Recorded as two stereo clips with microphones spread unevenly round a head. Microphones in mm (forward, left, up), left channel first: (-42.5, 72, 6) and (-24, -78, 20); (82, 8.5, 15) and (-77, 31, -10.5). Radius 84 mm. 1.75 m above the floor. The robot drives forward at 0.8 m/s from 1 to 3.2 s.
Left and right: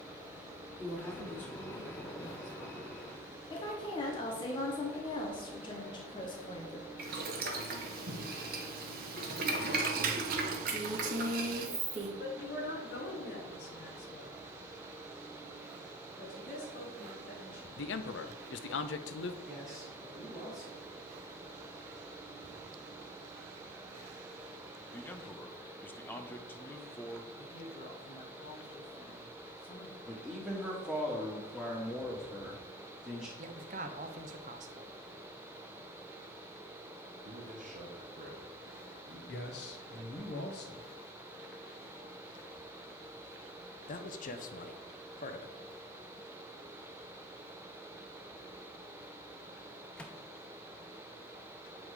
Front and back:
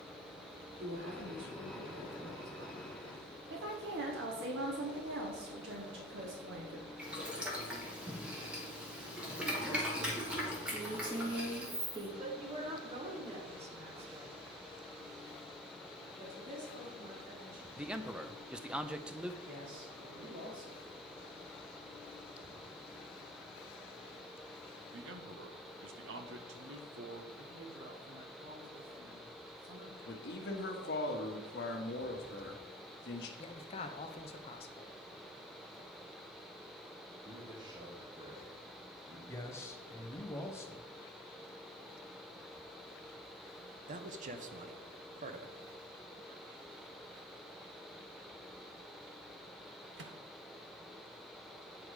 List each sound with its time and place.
0.8 s a woman speaking: 175° left, 4 m
3.5 s a woman speaking: 160° left, 1.3 m
7.0 s boiling: 100° right, 1.4 m
10.7 s a woman speaking: 120° right, 2.5 m
12.2 s a woman speaking: 120° left, 2.0 m
16.2 s a woman speaking: 130° left, 3.5 m
17.8 s a man speaking: 85° left, 0.6 m
19.4 s a man speaking: 170° right, 4.5 m
24.9 s a man speaking: 175° left, 1.0 m
27.4 s a man speaking: 150° left, 2.5 m
30.1 s a man speaking: 5° left, 1.2 m
33.4 s a man speaking: 50° right, 0.7 m
37.2 s a man speaking: 120° right, 1.3 m
39.3 s a man speaking: 65° left, 1.3 m
43.9 s a man speaking: 130° left, 0.8 m
50.0 s a microwave: 175° right, 0.8 m